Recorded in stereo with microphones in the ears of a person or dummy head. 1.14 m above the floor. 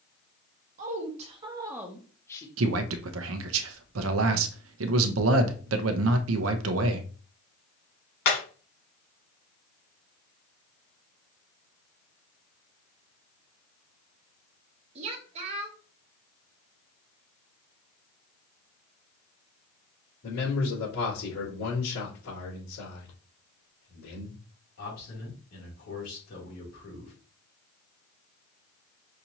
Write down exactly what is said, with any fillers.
Oh, Tom! He wiped it with her handkerchief, but alas, it was blood that would not be wiped away. The members of the posse heard one shot fired inside. And then, obstinate in a course that we approve,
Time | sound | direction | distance
0.8 | a woman speaking | 50° right (ahead or behind) | 1.4 m
2.6 | a man speaking | 80° right | 0.6 m
8.2 | hammering | 70° left (ahead or behind) | 2.5 m
14.9 | a woman speaking | 40° right (ahead or behind) | 1.0 m
20.2 | a man speaking | 70° left (ahead or behind) | 3.5 m
24.8 | a man speaking | 85° left | 3 m